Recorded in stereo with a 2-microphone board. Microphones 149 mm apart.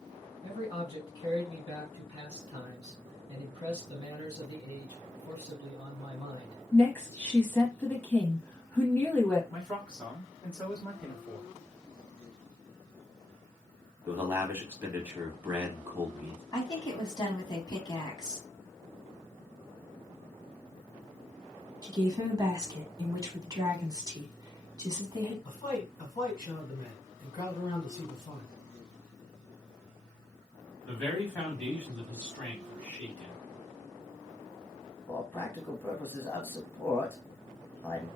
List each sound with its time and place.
0.4 s a man speaking: 30° left (ahead or behind), 2.0 m
6.7 s a woman speaking: 15° left (ahead or behind), 1.0 m
9.5 s a man speaking: 10° left (ahead or behind), 1.2 m
14.1 s a man speaking: 15° right (ahead or behind), 1.0 m
16.5 s a woman speaking: 30° left (ahead or behind), 1.2 m
21.8 s a woman speaking: 30° right (ahead or behind), 1.1 m
25.4 s a man speaking: 40° left (ahead or behind), 2 m
30.9 s a man speaking: 10° left (ahead or behind), 1.7 m
35.1 s a man speaking: 15° left (ahead or behind), 1.0 m